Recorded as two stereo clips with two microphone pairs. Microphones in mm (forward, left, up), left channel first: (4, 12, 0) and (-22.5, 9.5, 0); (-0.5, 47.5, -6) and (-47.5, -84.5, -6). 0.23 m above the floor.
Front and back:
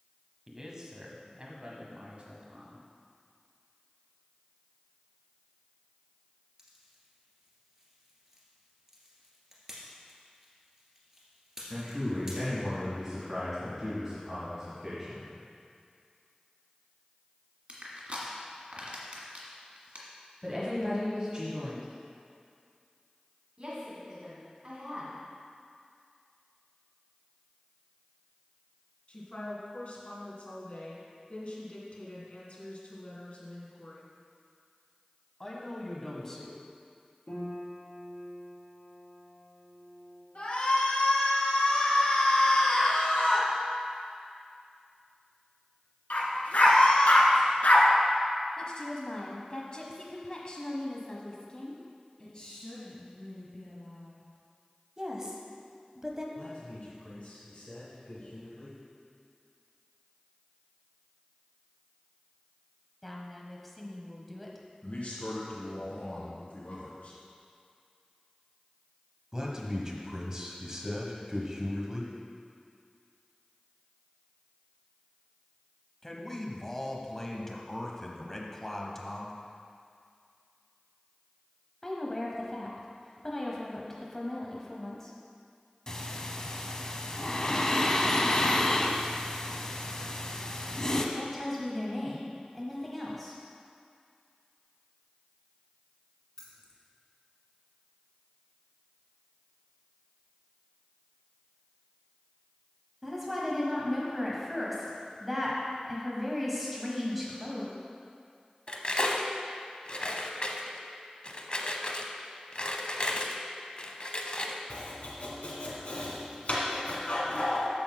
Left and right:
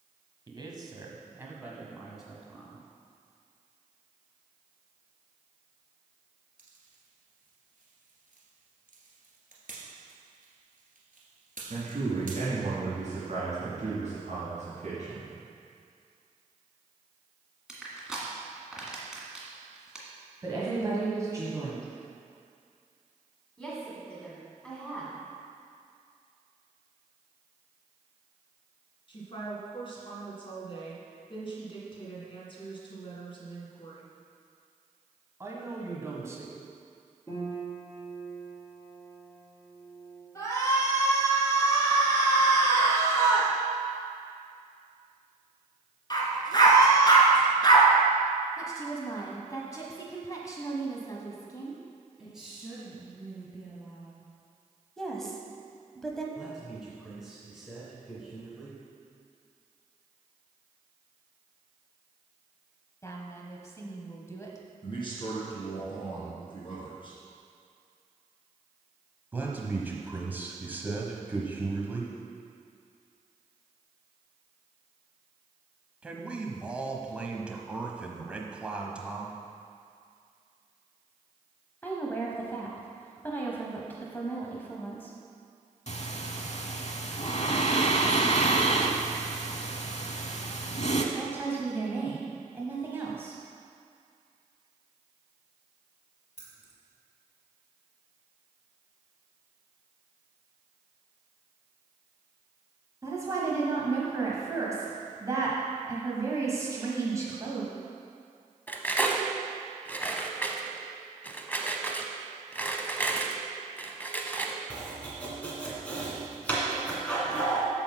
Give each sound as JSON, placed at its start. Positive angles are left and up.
{"t": 0.5, "sound": "a man speaking", "azimuth_deg": -110, "distance_m": 1.2}
{"t": 6.6, "sound": "a pop", "azimuth_deg": -100, "distance_m": 2.0}
{"t": 11.7, "sound": "a man speaking", "azimuth_deg": -105, "distance_m": 2.5}
{"t": 17.7, "sound": "crushing", "azimuth_deg": 165, "distance_m": 1.8}
{"t": 20.4, "sound": "a woman speaking", "azimuth_deg": -150, "distance_m": 1.4}
{"t": 23.6, "sound": "a woman speaking", "azimuth_deg": 155, "distance_m": 2.0}
{"t": 29.1, "sound": "a woman speaking", "azimuth_deg": 25, "distance_m": 2.0}
{"t": 35.4, "sound": "a man speaking", "azimuth_deg": -55, "distance_m": 1.4}
{"t": 37.3, "sound": "a piano", "azimuth_deg": 5, "distance_m": 3.0}
{"t": 40.4, "sound": "a shout", "azimuth_deg": 10, "distance_m": 1.7}
{"t": 46.1, "sound": "a dog barking", "azimuth_deg": 15, "distance_m": 1.2}
{"t": 48.6, "sound": "a woman speaking", "azimuth_deg": 20, "distance_m": 1.1}
{"t": 52.2, "sound": "a woman speaking", "azimuth_deg": -25, "distance_m": 1.5}
{"t": 55.0, "sound": "a woman speaking", "azimuth_deg": 160, "distance_m": 1.0}
{"t": 56.4, "sound": "a man speaking", "azimuth_deg": -20, "distance_m": 2.5}
{"t": 63.0, "sound": "a woman speaking", "azimuth_deg": 95, "distance_m": 1.0}
{"t": 64.8, "sound": "a man speaking", "azimuth_deg": 20, "distance_m": 3.0}
{"t": 69.3, "sound": "a man speaking", "azimuth_deg": -155, "distance_m": 1.2}
{"t": 76.0, "sound": "a man speaking", "azimuth_deg": -45, "distance_m": 1.0}
{"t": 81.8, "sound": "a woman speaking", "azimuth_deg": 20, "distance_m": 0.9}
{"t": 85.9, "sound": "breathing", "azimuth_deg": 65, "distance_m": 0.7}
{"t": 91.2, "sound": "a woman speaking", "azimuth_deg": -80, "distance_m": 1.2}
{"t": 96.4, "sound": "keys jangling", "azimuth_deg": 65, "distance_m": 1.5}
{"t": 103.0, "sound": "a woman speaking", "azimuth_deg": -110, "distance_m": 1.3}
{"t": 108.7, "sound": "cutlery clinking", "azimuth_deg": -5, "distance_m": 0.7}
{"t": 114.7, "sound": "chopping", "azimuth_deg": -10, "distance_m": 1.6}